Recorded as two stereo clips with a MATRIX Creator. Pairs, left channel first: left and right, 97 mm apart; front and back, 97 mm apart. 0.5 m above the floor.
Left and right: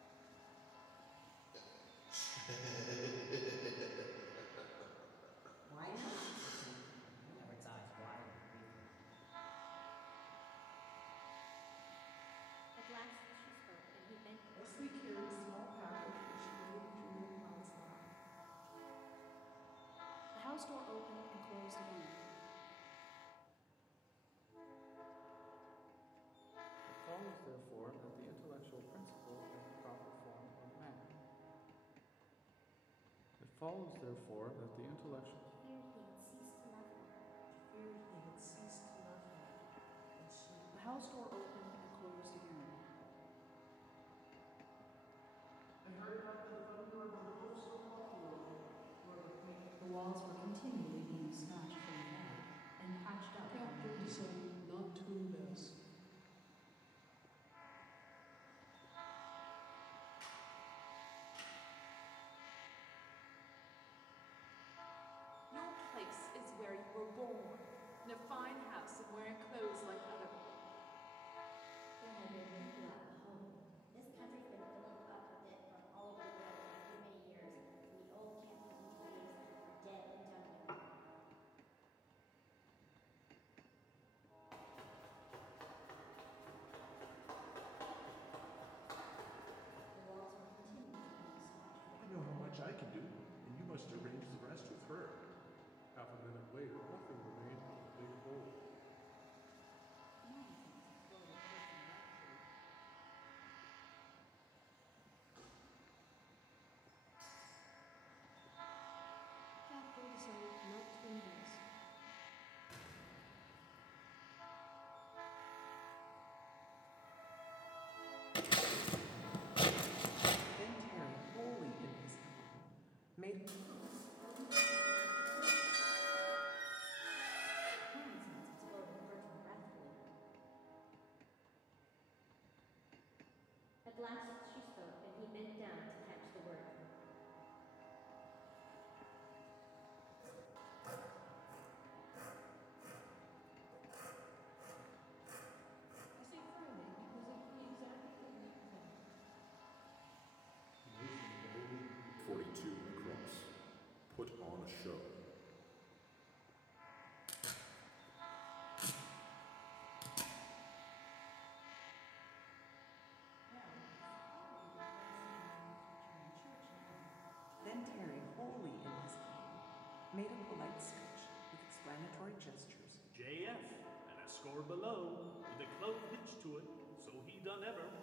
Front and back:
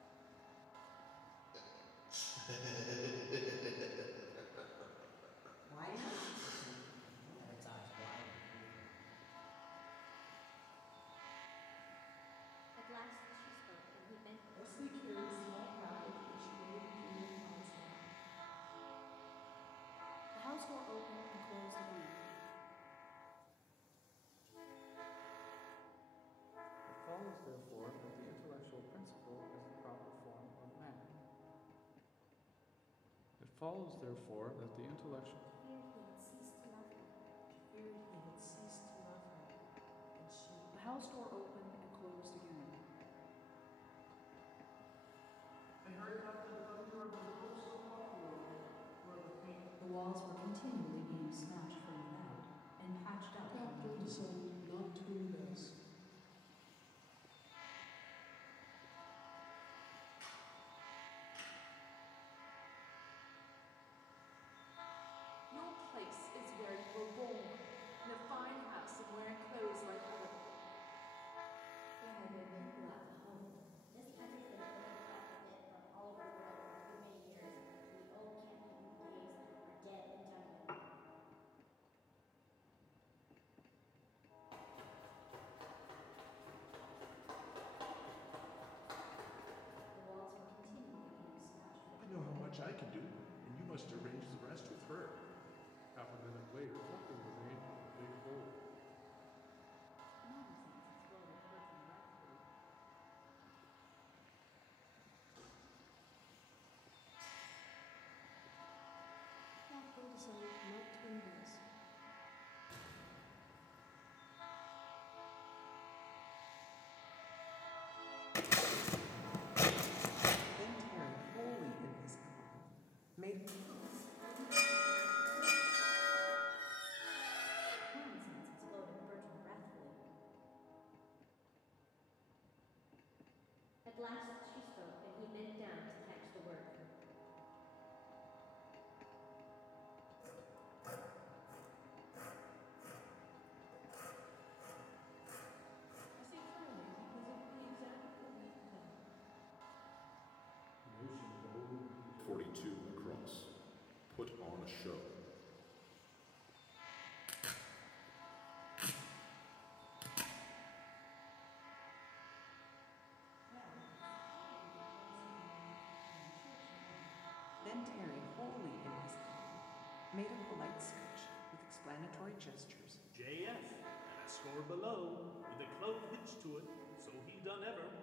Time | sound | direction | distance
1.5 | laughter | 135° left | 1.7 m
5.6 | a woman speaking | 45° right | 2.5 m
7.4 | a man speaking | 35° left | 1.6 m
12.8 | a woman speaking | 150° right | 0.9 m
14.6 | a woman speaking | 175° right | 3 m
20.4 | a woman speaking | 5° left | 0.8 m
26.9 | a man speaking | 35° left | 1.0 m
33.4 | a man speaking | 70° left | 0.7 m
35.5 | a woman speaking | 150° right | 1.0 m
37.5 | a woman speaking | 35° right | 1.7 m
40.7 | a woman speaking | 130° right | 0.7 m
45.8 | a woman speaking | 105° left | 3.5 m
49.8 | a woman speaking | 50° right | 1.9 m
53.5 | a woman speaking | 15° right | 1.6 m
60.2 | a camera shutter | 140° right | 4 m
65.5 | a woman speaking | 175° right | 1.2 m
72.0 | a woman speaking | 155° right | 1.8 m
73.9 | a woman speaking | 145° right | 4.5 m
80.7 | a piano | 50° left | 0.7 m
84.5 | running footsteps | 175° right | 3 m
89.9 | a woman speaking | 165° left | 4.5 m
92.0 | a man speaking | 85° right | 0.9 m
96.0 | a man speaking | 110° left | 1.0 m
100.2 | a woman speaking | 135° left | 0.9 m
105.3 | keys jangling | 165° right | 4 m
109.7 | a woman speaking | 15° left | 0.8 m
112.7 | an explosion | 175° right | 1.3 m
117.0 | a trumpet | 145° right | 4.5 m
118.3 | scissors | 60° left | 0.6 m
120.5 | a woman speaking | 150° left | 1.0 m
123.5 | a chime | 125° right | 1.1 m
126.5 | a squeak | 25° right | 1.5 m
127.9 | a woman speaking | 125° right | 1.6 m
133.8 | a woman speaking | 140° right | 1.3 m
140.2 | sawing | 50° right | 1.5 m
146.2 | a woman speaking | 125° right | 2.5 m
150.8 | a man speaking | 155° left | 3 m
152.2 | a man speaking | 65° right | 1.0 m
157.3 | tearing paper | 105° left | 0.8 m
163.5 | a woman speaking | 150° right | 3.5 m
167.6 | a woman speaking | 65° left | 0.9 m
173.1 | a man speaking | 140° right | 0.9 m